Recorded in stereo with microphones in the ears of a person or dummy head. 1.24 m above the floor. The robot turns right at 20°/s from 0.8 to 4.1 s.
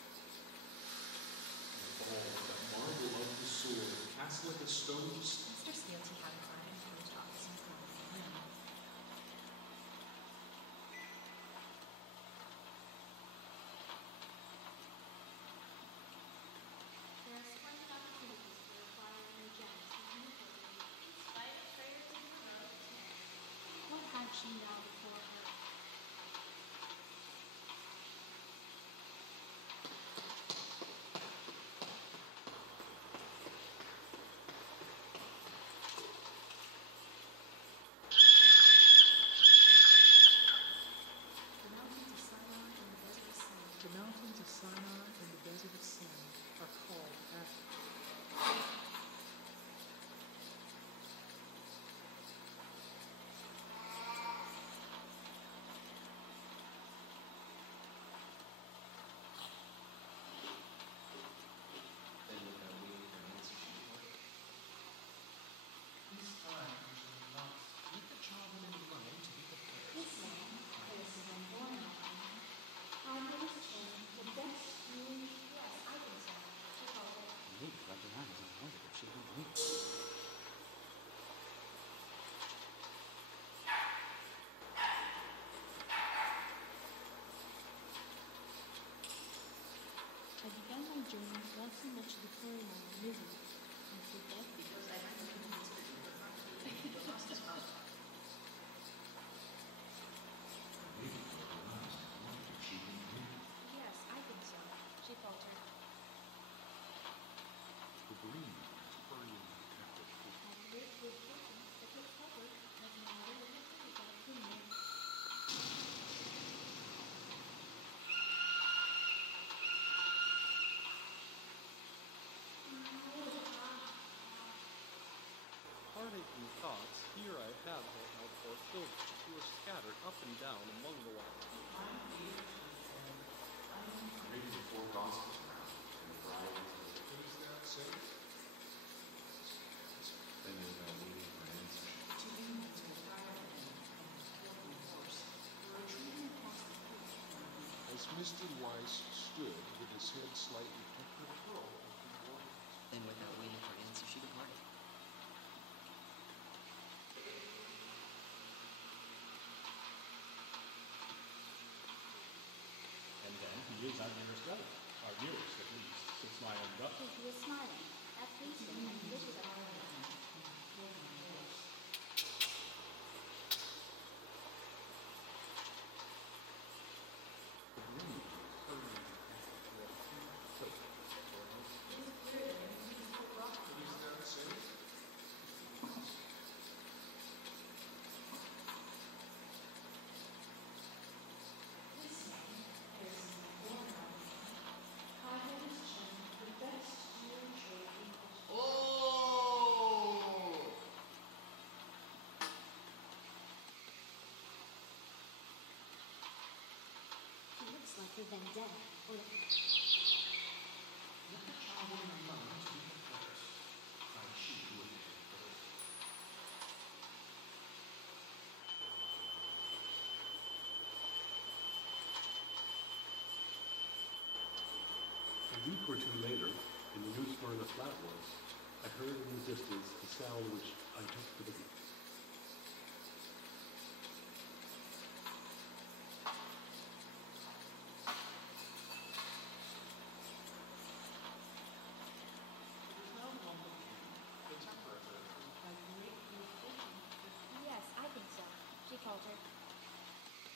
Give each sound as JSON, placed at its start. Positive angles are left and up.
{"t": 1.7, "sound": "a man speaking", "azimuth_deg": -125, "distance_m": 4.0}
{"t": 5.5, "sound": "a woman speaking", "side_deg": -60, "distance_m": 1.8}
{"t": 10.9, "sound": "a microwave", "side_deg": -60, "distance_m": 3.5}
{"t": 17.2, "sound": "a woman speaking", "side_deg": -70, "distance_m": 3.0}
{"t": 21.0, "sound": "a woman speaking", "side_deg": -85, "distance_m": 4.5}
{"t": 23.9, "sound": "a woman speaking", "side_deg": 70, "distance_m": 1.0}
{"t": 29.8, "sound": "running footsteps", "side_deg": -50, "distance_m": 1.9}
{"t": 35.9, "sound": "a splash", "side_deg": 75, "distance_m": 1.9}
{"t": 38.1, "sound": "a scream", "side_deg": -85, "distance_m": 0.9}
{"t": 41.6, "sound": "a woman speaking", "side_deg": -80, "distance_m": 1.7}
{"t": 43.8, "sound": "a woman speaking", "side_deg": -20, "distance_m": 0.8}
{"t": 47.7, "sound": "sawing", "side_deg": 60, "distance_m": 1.6}
{"t": 53.5, "sound": "a cat meowing", "side_deg": -45, "distance_m": 7.0}
{"t": 59.3, "sound": "chewing", "side_deg": 25, "distance_m": 1.0}
{"t": 62.3, "sound": "a man speaking", "side_deg": -45, "distance_m": 4.5}
{"t": 66.1, "sound": "a man speaking", "side_deg": -55, "distance_m": 5.0}
{"t": 67.9, "sound": "a man speaking", "side_deg": -50, "distance_m": 1.7}
{"t": 69.9, "sound": "a woman speaking", "side_deg": -25, "distance_m": 2.0}
{"t": 75.4, "sound": "a woman speaking", "side_deg": -70, "distance_m": 4.0}
{"t": 77.5, "sound": "a man speaking", "side_deg": -10, "distance_m": 0.7}
{"t": 79.5, "sound": "a chime", "side_deg": -60, "distance_m": 4.0}
{"t": 83.7, "sound": "a dog barking", "side_deg": -80, "distance_m": 6.5}
{"t": 89.0, "sound": "keys jangling", "side_deg": -25, "distance_m": 3.0}
{"t": 90.4, "sound": "a woman speaking", "side_deg": 30, "distance_m": 0.7}
{"t": 94.5, "sound": "a man speaking", "side_deg": -75, "distance_m": 3.5}
{"t": 96.6, "sound": "a giggle", "side_deg": -35, "distance_m": 2.0}
{"t": 100.8, "sound": "a man speaking", "side_deg": -55, "distance_m": 4.5}
{"t": 103.6, "sound": "a woman speaking", "side_deg": -55, "distance_m": 1.0}
{"t": 108.1, "sound": "a man speaking", "side_deg": 35, "distance_m": 0.6}
{"t": 110.4, "sound": "a woman speaking", "side_deg": 40, "distance_m": 1.2}
{"t": 114.7, "sound": "an explosion", "side_deg": 25, "distance_m": 0.8}
{"t": 118.0, "sound": "a scream", "side_deg": -55, "distance_m": 1.1}
{"t": 122.6, "sound": "laughter", "side_deg": -80, "distance_m": 5.5}
{"t": 126.0, "sound": "a man speaking", "side_deg": 15, "distance_m": 0.5}
{"t": 131.7, "sound": "a woman speaking", "side_deg": -80, "distance_m": 4.5}
{"t": 134.2, "sound": "a man speaking", "side_deg": -85, "distance_m": 6.0}
{"t": 137.1, "sound": "a man speaking", "side_deg": -55, "distance_m": 1.9}
{"t": 140.4, "sound": "a man speaking", "side_deg": -15, "distance_m": 1.7}
{"t": 142.1, "sound": "a woman speaking", "side_deg": -35, "distance_m": 3.5}
{"t": 147.9, "sound": "a man speaking", "side_deg": -25, "distance_m": 0.7}
{"t": 151.2, "sound": "a man speaking", "side_deg": -35, "distance_m": 1.4}
{"t": 152.9, "sound": "a man speaking", "side_deg": 75, "distance_m": 1.0}
{"t": 157.2, "sound": "a blender", "side_deg": -40, "distance_m": 1.1}
{"t": 163.2, "sound": "a man speaking", "side_deg": -40, "distance_m": 1.0}
{"t": 167.0, "sound": "a woman speaking", "side_deg": -15, "distance_m": 1.2}
{"t": 168.4, "sound": "a woman speaking", "side_deg": -85, "distance_m": 6.0}
{"t": 171.9, "sound": "tearing paper", "side_deg": 10, "distance_m": 1.0}
{"t": 177.8, "sound": "a man speaking", "side_deg": -50, "distance_m": 1.3}
{"t": 181.8, "sound": "a woman speaking", "side_deg": -70, "distance_m": 5.0}
{"t": 183.7, "sound": "a man speaking", "side_deg": -55, "distance_m": 2.0}
{"t": 185.4, "sound": "footsteps", "side_deg": -20, "distance_m": 1.7}
{"t": 191.9, "sound": "a woman speaking", "side_deg": -70, "distance_m": 7.0}
{"t": 198.5, "sound": "a shout", "side_deg": -65, "distance_m": 1.5}
{"t": 202.4, "sound": "a snare drum", "side_deg": 65, "distance_m": 0.5}
{"t": 207.5, "sound": "a woman speaking", "side_deg": 40, "distance_m": 1.4}
{"t": 209.3, "sound": "a bird", "side_deg": -20, "distance_m": 0.7}
{"t": 211.3, "sound": "a man speaking", "side_deg": -25, "distance_m": 3.0}
{"t": 215.8, "sound": "a clink", "side_deg": -50, "distance_m": 1.2}
{"t": 218.6, "sound": "an alarm", "side_deg": -50, "distance_m": 6.5}
{"t": 225.5, "sound": "a man speaking", "side_deg": 5, "distance_m": 1.3}
{"t": 236.2, "sound": "dishes clattering", "side_deg": -20, "distance_m": 1.1}
{"t": 242.9, "sound": "a man speaking", "side_deg": -20, "distance_m": 3.0}
{"t": 245.6, "sound": "a woman speaking", "side_deg": -40, "distance_m": 2.5}
{"t": 247.5, "sound": "a woman speaking", "side_deg": -35, "distance_m": 0.8}